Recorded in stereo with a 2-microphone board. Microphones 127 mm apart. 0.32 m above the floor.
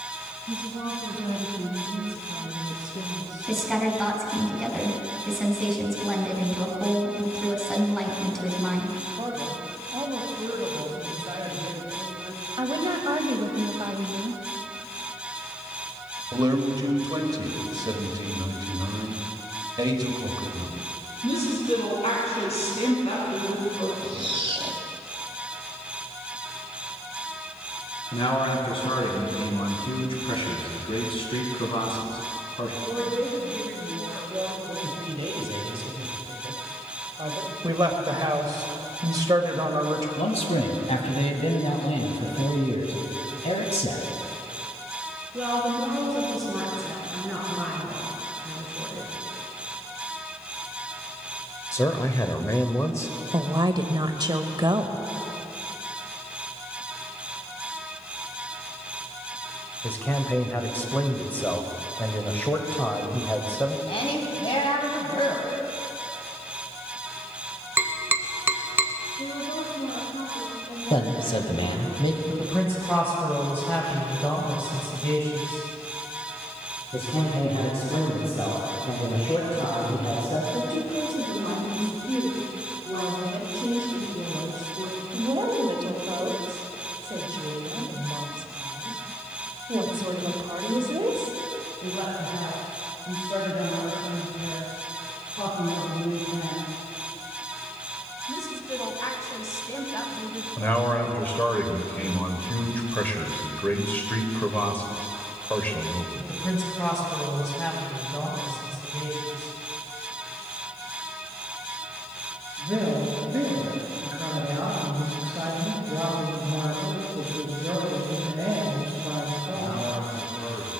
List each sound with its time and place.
0.5 s a woman speaking: 40° left (ahead or behind), 2.5 m; by 3.6 s 70° left (ahead or behind), 3.5 m
3.5 s a woman speaking: centre (ahead or behind), 2.5 m
9.2 s a man speaking: 35° right (ahead or behind), 1.9 m
12.6 s a woman speaking: 35° right (ahead or behind), 1.4 m
16.3 s a man speaking: 35° right (ahead or behind), 1.6 m
21.2 s a woman speaking: 60° left (ahead or behind), 3.5 m
24.0 s a squeak: 45° right (ahead or behind), 1.2 m
28.1 s a man speaking: 45° left (ahead or behind), 2.5 m
32.8 s a woman speaking: centre (ahead or behind), 5 m
34.7 s a man speaking: 45° right (ahead or behind), 1.6 m
37.6 s a man speaking: 30° right (ahead or behind), 1.3 m
40.2 s a man speaking: 60° left (ahead or behind), 2 m
45.3 s a woman speaking: centre (ahead or behind), 4.5 m
51.7 s a man speaking: 25° left (ahead or behind), 0.9 m
53.3 s a woman speaking: 35° right (ahead or behind), 1.0 m
59.8 s a man speaking: 15° left (ahead or behind), 1.4 m
63.9 s a woman speaking: 50° left (ahead or behind), 2.5 m
67.8 s tapping: 15° right (ahead or behind), 0.8 m
69.2 s a woman speaking: 70° left (ahead or behind), 5.5 m
70.9 s a man speaking: 45° left (ahead or behind), 1.5 m
72.3 s a man speaking: 20° left (ahead or behind), 1.8 m
76.9 s a man speaking: 50° left (ahead or behind), 4.5 m
80.5 s a woman speaking: 35° left (ahead or behind), 5.5 m
85.1 s a woman speaking: 40° right (ahead or behind), 1.5 m
91.8 s a man speaking: 65° left (ahead or behind), 6.5 m
98.3 s a woman speaking: 25° left (ahead or behind), 2 m
100.6 s a man speaking: 15° left (ahead or behind), 1.5 m
106.2 s a man speaking: 25° left (ahead or behind), 6 m
112.6 s a man speaking: 15° right (ahead or behind), 5 m
119.5 s a man speaking: 25° left (ahead or behind), 4 m